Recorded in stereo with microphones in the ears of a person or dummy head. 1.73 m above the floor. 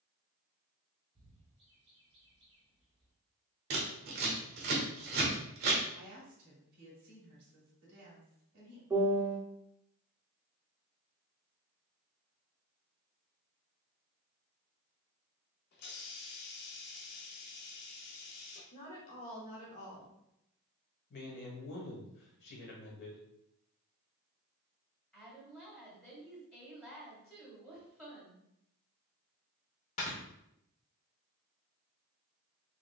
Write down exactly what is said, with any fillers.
I asked him if he had seen her since the dance, and he Not at all, not at all. Man and woman, she had amended. Adam Ladd. Then he's a lad too. What fun.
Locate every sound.
1.1 s a bird: 25° right (ahead or behind), 1.1 m
3.7 s scissors: 55° right (ahead or behind), 1.1 m
5.9 s a woman speaking: 60° right (ahead or behind), 1.8 m
8.9 s a piano: 15° right (ahead or behind), 0.6 m
15.7 s a hiss: 50° left (ahead or behind), 0.8 m
18.7 s a woman speaking: 35° left (ahead or behind), 0.9 m
21.1 s a man speaking: 55° left (ahead or behind), 1.2 m
25.1 s a woman speaking: 5° left (ahead or behind), 1.3 m
30.0 s snoring: 35° left (ahead or behind), 1.0 m